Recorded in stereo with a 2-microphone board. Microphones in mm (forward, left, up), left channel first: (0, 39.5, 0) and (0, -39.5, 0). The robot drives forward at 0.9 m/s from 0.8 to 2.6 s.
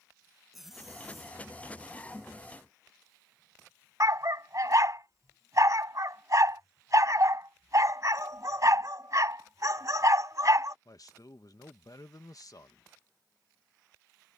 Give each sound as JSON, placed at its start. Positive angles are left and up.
{"t": 0.5, "sound": "a zipper", "side_deg": -5}
{"t": 4.0, "sound": "a dog barking", "side_deg": -50}
{"t": 10.8, "sound": "a man speaking", "side_deg": 55}